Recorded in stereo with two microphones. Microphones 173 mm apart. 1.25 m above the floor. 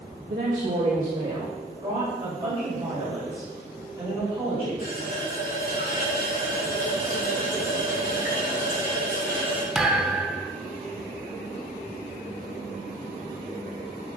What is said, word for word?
The next morning's mail brought a bunch of violets and an apology.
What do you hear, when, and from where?
0.3 s a woman speaking: 55° right (ahead or behind), 1.3 m; by 4.7 s 30° right (ahead or behind), 5.5 m
4.8 s a running tap: 70° left (ahead or behind), 3.5 m
9.8 s a thud: 5° right (ahead or behind), 0.9 m